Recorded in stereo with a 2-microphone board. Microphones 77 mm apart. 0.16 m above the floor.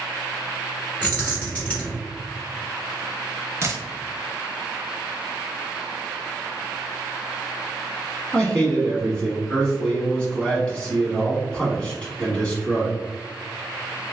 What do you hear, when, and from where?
1.0 s keys jangling: 20° left (ahead or behind), 1.3 m
3.6 s a dropped coin: 35° right (ahead or behind), 0.7 m
8.3 s a man speaking: 15° left (ahead or behind), 1.1 m